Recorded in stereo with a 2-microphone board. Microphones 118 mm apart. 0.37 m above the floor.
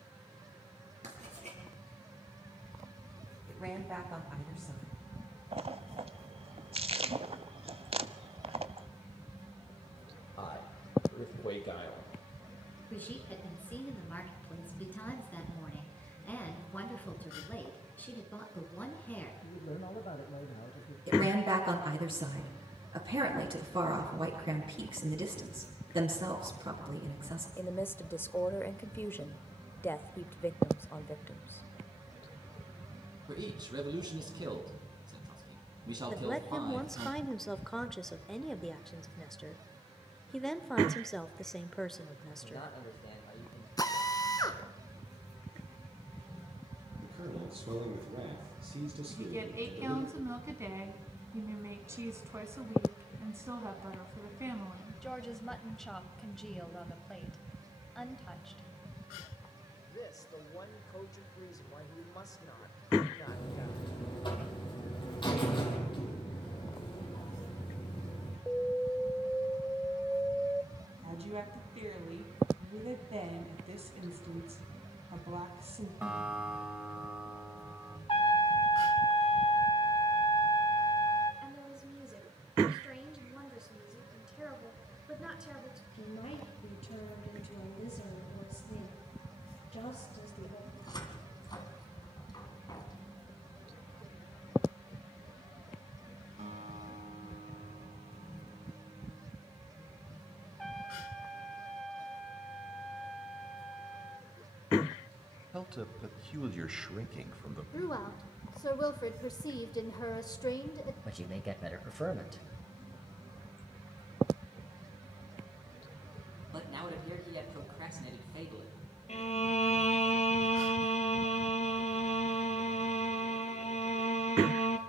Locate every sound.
1.0 s writing: 80° right, 6 m
3.5 s a woman speaking: 20° right (ahead or behind), 3 m
5.5 s a splash: 55° right (ahead or behind), 0.7 m
10.4 s a man speaking: 45° left (ahead or behind), 1.7 m
12.9 s a woman speaking: 15° left (ahead or behind), 4.5 m
19.4 s a man speaking: 60° left (ahead or behind), 1.7 m
21.1 s a woman speaking: 45° right (ahead or behind), 6 m
27.6 s a woman speaking: 20° left (ahead or behind), 0.8 m
33.3 s a man speaking: 35° right (ahead or behind), 3.5 m
36.1 s a woman speaking: 5° left (ahead or behind), 1.2 m
42.3 s a man speaking: 50° left (ahead or behind), 1.6 m
43.8 s a drill: 30° left (ahead or behind), 1.5 m
47.0 s a man speaking: 55° right (ahead or behind), 7.5 m
49.1 s a woman speaking: 25° right (ahead or behind), 3 m
55.0 s a woman speaking: 5° left (ahead or behind), 1.9 m
59.9 s a woman speaking: 30° left (ahead or behind), 1.6 m
63.3 s a buzzer: 45° left (ahead or behind), 3.5 m
68.5 s an alarm: 10° left (ahead or behind), 1.1 m
71.0 s a woman speaking: 60° right (ahead or behind), 3 m
76.0 s a guitar: 10° right (ahead or behind), 5 m
78.1 s a trumpet: 50° left (ahead or behind), 2 m
81.4 s a woman speaking: 5° right (ahead or behind), 4 m
85.9 s a woman speaking: 65° left (ahead or behind), 7 m
90.7 s a cupboard door: 35° left (ahead or behind), 2.5 m
96.4 s a guitar: 70° right (ahead or behind), 3.5 m
100.6 s a trumpet: 5° left (ahead or behind), 1.3 m
105.5 s a man speaking: 5° right (ahead or behind), 1.4 m
107.7 s a woman speaking: 35° left (ahead or behind), 1.1 m
111.0 s a man speaking: centre (ahead or behind), 1.4 m
116.5 s a man speaking: 40° right (ahead or behind), 4 m
119.1 s a violin: 70° left (ahead or behind), 1.6 m